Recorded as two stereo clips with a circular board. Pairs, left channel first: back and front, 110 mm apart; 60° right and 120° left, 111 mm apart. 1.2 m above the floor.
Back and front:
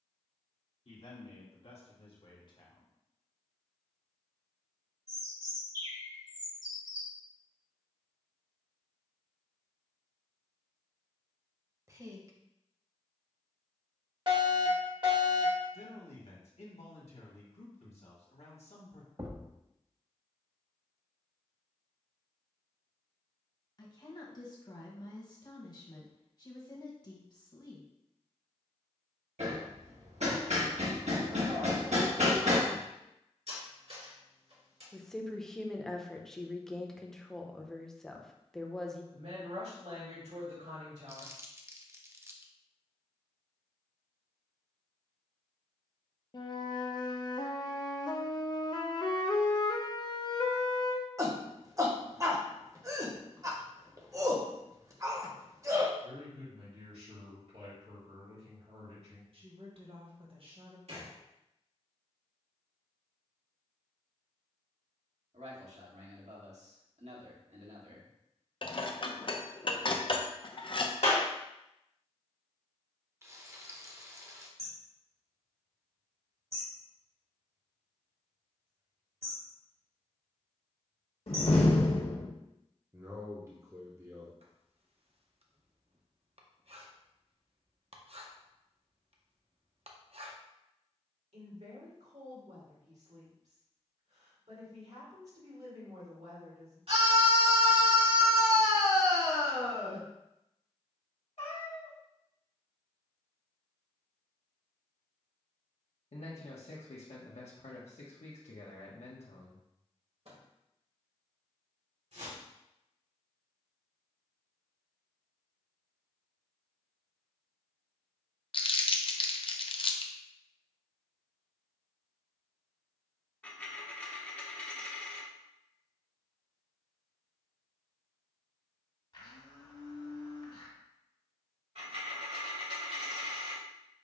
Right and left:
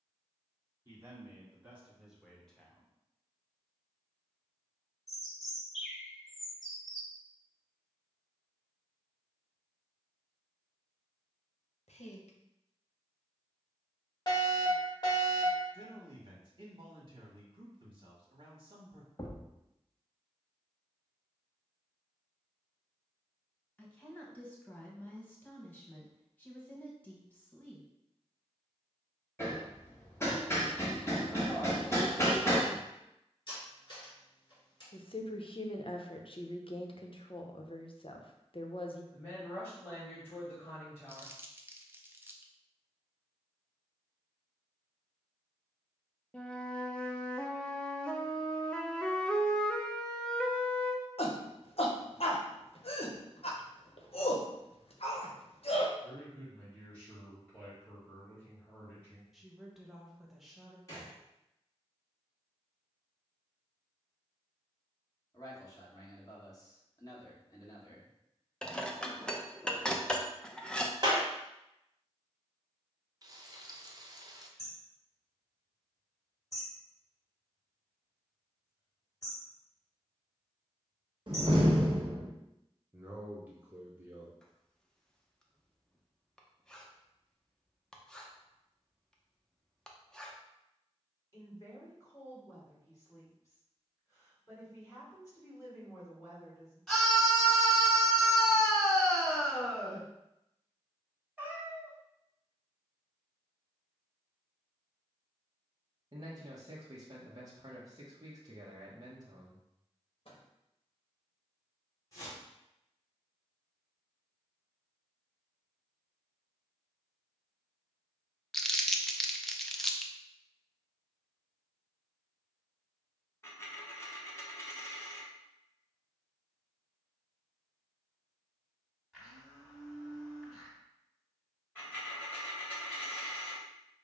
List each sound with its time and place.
0.8 s a man speaking: straight behind, 1.7 m; by 2.9 s 130° right, 1.1 m
5.1 s a bird: 150° right, 1.3 m
11.9 s a woman speaking: 60° right, 0.9 m
14.3 s a fire alarm: 25° right, 1.5 m
15.7 s a man speaking: 165° left, 1.7 m
19.2 s a thud: 30° right, 0.7 m
23.8 s a woman speaking: 135° right, 1.2 m
29.4 s hammering: 5° left, 1.2 m
33.5 s cutlery clinking: 15° right, 2.5 m
34.9 s a woman speaking: 95° right, 0.7 m
39.1 s a woman speaking: 15° left, 2 m
41.1 s crumpling: 55° left, 0.6 m
46.3 s a flute: 140° right, 0.5 m
51.2 s a shout: 55° right, 0.9 m
56.0 s a man speaking: 15° left, 2.5 m
59.3 s a woman speaking: 30° left, 1.3 m
60.9 s a gunshot: straight ahead, 2.5 m
65.3 s a man speaking: 5° right, 1.5 m
68.6 s dishes clattering: 140° right, 0.5 m
71.0 s a clap: 170° left, 1.7 m
73.2 s frying: 65° left, 0.7 m
74.6 s hammering: 5° right, 2 m
81.3 s a door slam: 160° left, 1.3 m
82.9 s a man speaking: 50° left, 0.8 m
84.4 s writing: 25° left, 0.7 m
91.3 s a woman speaking: straight ahead, 2 m
96.9 s a scream: 25° left, 1.8 m
101.4 s a cat meowing: 165° right, 1.5 m
106.1 s a man speaking: 175° left, 0.8 m
110.2 s a microwave: 25° right, 1.3 m
112.1 s a whoosh: 5° right, 2.5 m
118.5 s crumpling: 145° right, 0.5 m
123.4 s a dropped coin: 115° right, 0.8 m
129.1 s a blender: 155° right, 1.5 m
131.8 s a dropped coin: 10° left, 2 m